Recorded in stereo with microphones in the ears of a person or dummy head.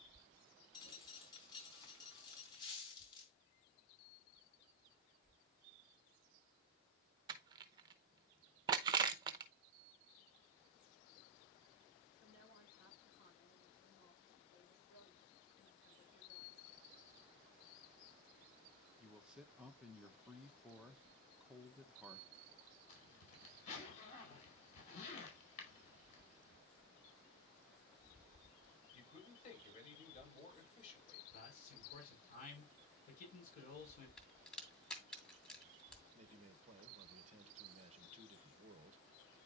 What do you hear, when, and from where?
0.7 s a dropped coin: 25° left (ahead or behind), 5.5 m
7.3 s crushing: 25° right (ahead or behind), 0.8 m
12.2 s a woman speaking: 30° left (ahead or behind), 6.5 m
19.0 s a man speaking: 5° right (ahead or behind), 1.2 m
22.9 s a zipper: 40° left (ahead or behind), 5 m
28.9 s a man speaking: 35° left (ahead or behind), 5.5 m
31.3 s a man speaking: 45° left (ahead or behind), 5.5 m
34.2 s a crack: 5° left (ahead or behind), 2 m
36.1 s a man speaking: 40° right (ahead or behind), 1.5 m